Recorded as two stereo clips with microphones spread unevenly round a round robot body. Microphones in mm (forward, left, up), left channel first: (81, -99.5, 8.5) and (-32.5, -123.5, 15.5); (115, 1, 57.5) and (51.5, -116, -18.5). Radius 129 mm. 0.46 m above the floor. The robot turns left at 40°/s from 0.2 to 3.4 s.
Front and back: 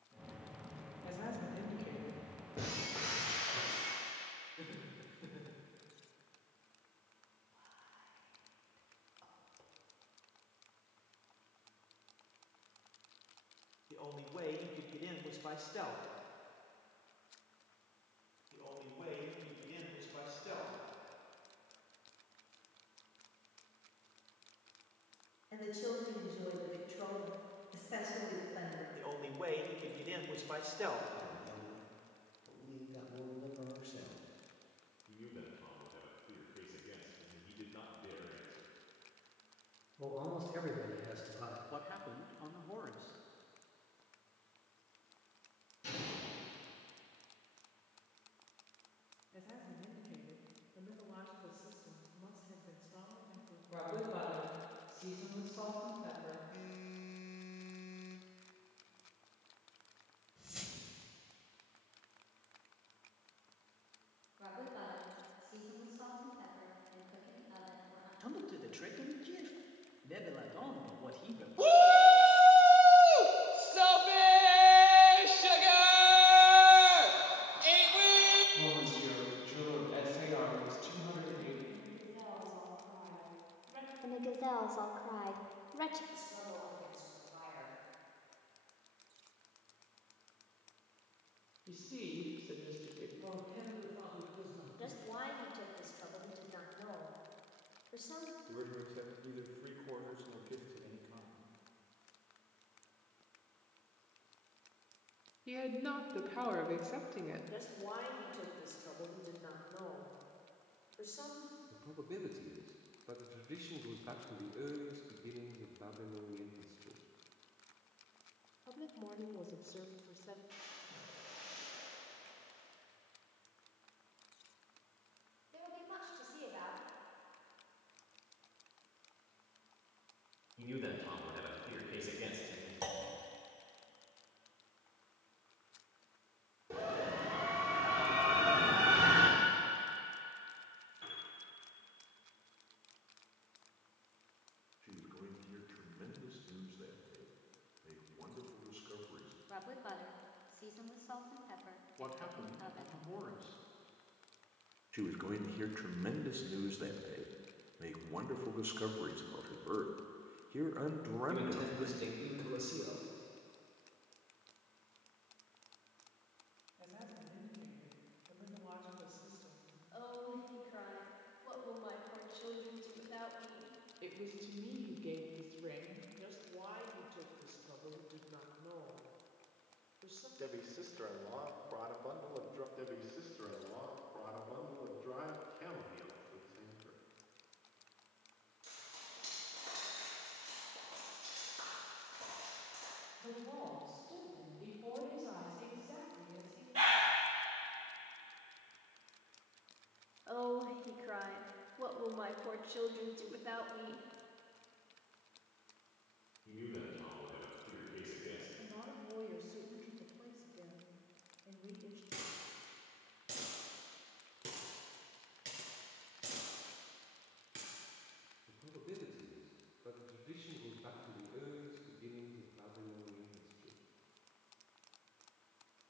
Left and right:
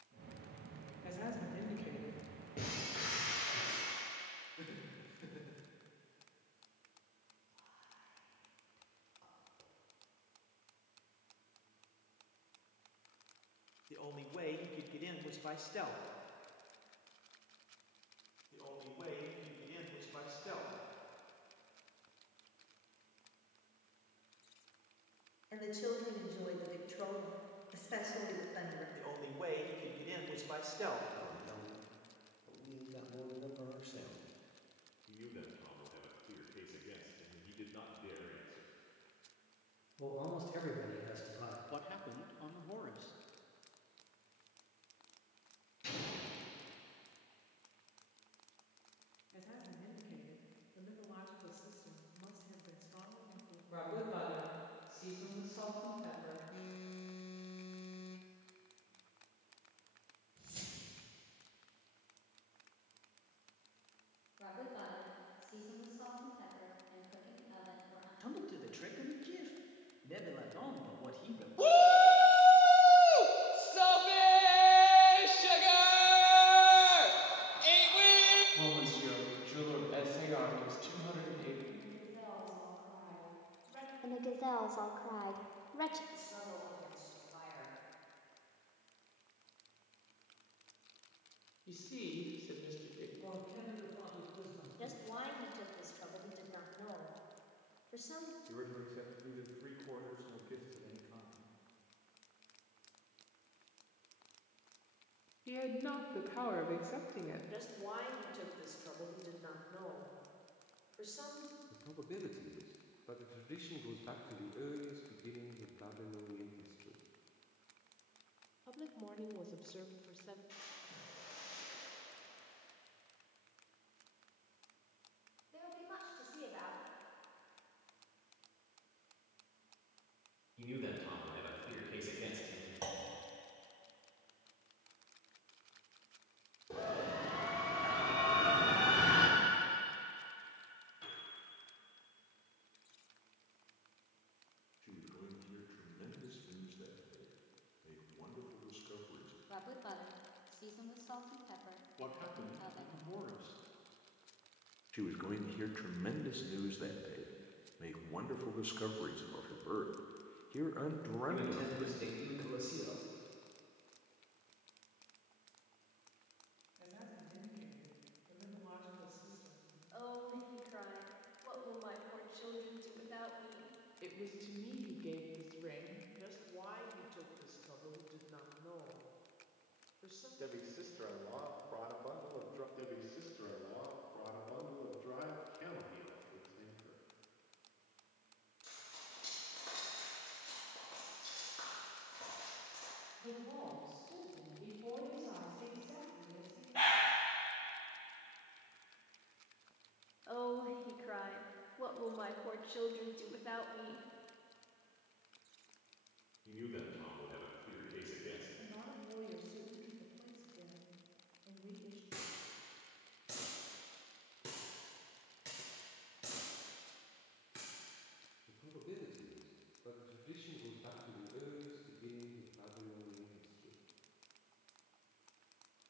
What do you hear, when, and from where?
1.0 s a woman speaking: 30° left, 1.4 m; by 2.2 s 15° right, 1.4 m
2.6 s breaking glass: 115° left, 4 m; by 4.3 s 80° left, 4 m
4.6 s laughter: 75° left, 1.4 m
7.5 s whispering: 100° right, 3 m
13.9 s a man speaking: 40° left, 0.8 m
18.5 s a man speaking: straight ahead, 4 m
25.5 s a woman speaking: 40° left, 2 m
28.9 s a man speaking: 100° right, 1.4 m
31.1 s a man speaking: straight ahead, 2 m
35.1 s a man speaking: 35° left, 1.0 m
40.0 s a man speaking: 110° left, 0.9 m
41.7 s a man speaking: 25° left, 0.7 m
45.8 s an explosion: 60° left, 2.5 m
49.3 s a woman speaking: 85° left, 1.0 m
53.7 s a woman speaking: 75° left, 1.6 m
56.5 s a phone buzzing: straight ahead, 0.6 m
60.4 s a whoosh: 85° right, 1.6 m
64.4 s a woman speaking: 140° left, 2.5 m
68.2 s a man speaking: 85° right, 1.3 m
71.6 s a shout: 110° right, 0.7 m
78.5 s a woman speaking: straight ahead, 2.5 m
81.7 s a woman speaking: 160° right, 3 m
84.0 s a woman speaking: 25° right, 0.9 m
86.1 s a woman speaking: 170° left, 2 m
91.7 s a woman speaking: 90° left, 1.3 m
93.2 s a man speaking: 140° left, 3 m
94.8 s a woman speaking: 5° left, 1.5 m
98.5 s a man speaking: 150° right, 1.3 m
105.5 s a woman speaking: 85° right, 0.8 m
107.5 s a woman speaking: 50° right, 2.5 m
111.7 s a man speaking: 170° right, 0.7 m
118.7 s a woman speaking: 45° right, 1.1 m
120.5 s a splash: 100° left, 3.5 m
125.5 s a woman speaking: straight behind, 1.7 m
130.6 s a man speaking: 105° right, 3.5 m
132.8 s a clunk: 110° right, 1.4 m
136.7 s a scream: straight behind, 1.4 m
141.0 s a piano: 135° left, 2.5 m
144.8 s a man speaking: 130° left, 1.1 m
149.5 s a woman speaking: 30° right, 1.0 m
152.0 s a man speaking: 65° left, 1.0 m
154.9 s a man speaking: 125° right, 0.7 m
161.3 s a man speaking: 160° right, 1.5 m
166.8 s a woman speaking: 130° right, 2.5 m
169.9 s a woman speaking: 30° right, 2.5 m
174.0 s a woman speaking: 175° right, 1.0 m
176.2 s a woman speaking: 175° left, 1.1 m
180.4 s a man speaking: 115° right, 1.2 m
182.8 s a man speaking: 85° left, 1.4 m
188.6 s frying: 145° left, 4 m
193.2 s a woman speaking: 90° right, 2.5 m
196.7 s a dog barking: 145° left, 4 m
200.3 s a woman speaking: 130° right, 0.8 m
206.4 s a man speaking: straight ahead, 2 m
208.6 s a woman speaking: 105° right, 1.5 m
212.1 s a dropped coin: 175° right, 1.8 m
218.5 s a man speaking: 140° left, 0.9 m